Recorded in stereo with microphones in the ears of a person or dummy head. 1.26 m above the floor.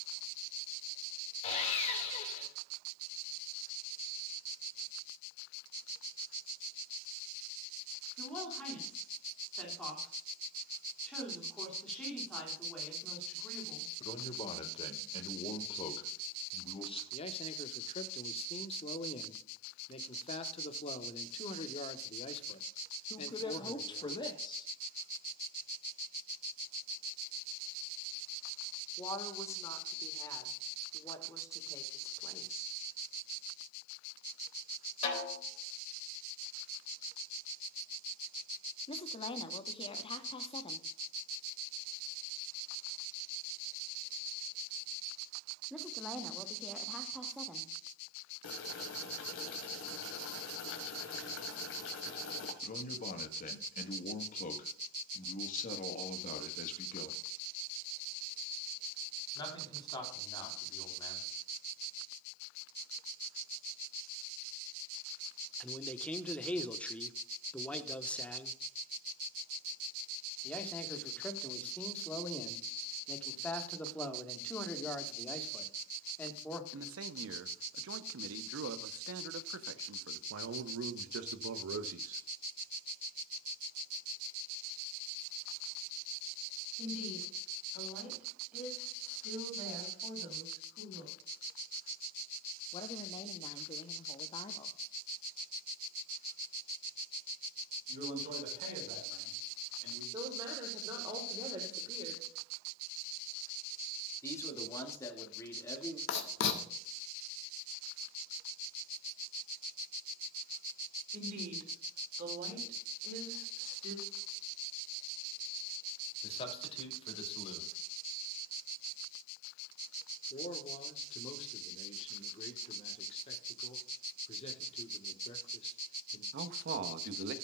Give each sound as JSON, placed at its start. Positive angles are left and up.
{"t": 1.4, "sound": "sawing", "side_deg": 40, "distance_m": 4.5}
{"t": 8.2, "sound": "a woman speaking", "side_deg": 5, "distance_m": 2.5}
{"t": 14.0, "sound": "a man speaking", "side_deg": 30, "distance_m": 1.6}
{"t": 17.1, "sound": "a man speaking", "side_deg": 35, "distance_m": 1.2}
{"t": 23.1, "sound": "a woman speaking", "side_deg": 25, "distance_m": 1.2}
{"t": 29.0, "sound": "a woman speaking", "side_deg": 20, "distance_m": 1.6}
{"t": 35.0, "sound": "a snare drum", "side_deg": 35, "distance_m": 3.5}
{"t": 38.9, "sound": "a woman speaking", "side_deg": 30, "distance_m": 1.0}
{"t": 45.7, "sound": "a woman speaking", "side_deg": 0, "distance_m": 1.0}
{"t": 48.4, "sound": "boiling", "side_deg": 70, "distance_m": 2.0}
{"t": 52.6, "sound": "a man speaking", "side_deg": 45, "distance_m": 1.3}
{"t": 59.4, "sound": "a man speaking", "side_deg": 25, "distance_m": 4.0}
{"t": 65.6, "sound": "a man speaking", "side_deg": 10, "distance_m": 1.1}
{"t": 70.4, "sound": "a man speaking", "side_deg": 10, "distance_m": 1.5}
{"t": 76.7, "sound": "a man speaking", "side_deg": -70, "distance_m": 0.8}
{"t": 80.3, "sound": "a man speaking", "side_deg": -80, "distance_m": 0.8}
{"t": 86.8, "sound": "a woman speaking", "side_deg": -5, "distance_m": 7.0}
{"t": 92.7, "sound": "a woman speaking", "side_deg": 30, "distance_m": 0.8}
{"t": 97.9, "sound": "a man speaking", "side_deg": -40, "distance_m": 5.5}
{"t": 100.1, "sound": "a woman speaking", "side_deg": -20, "distance_m": 1.5}
{"t": 104.2, "sound": "a man speaking", "side_deg": 15, "distance_m": 2.0}
{"t": 106.1, "sound": "writing", "side_deg": 65, "distance_m": 1.4}
{"t": 111.1, "sound": "a woman speaking", "side_deg": -50, "distance_m": 4.0}
{"t": 116.2, "sound": "a man speaking", "side_deg": 35, "distance_m": 3.0}
{"t": 120.3, "sound": "a man speaking", "side_deg": 35, "distance_m": 1.3}
{"t": 126.3, "sound": "a man speaking", "side_deg": -65, "distance_m": 1.1}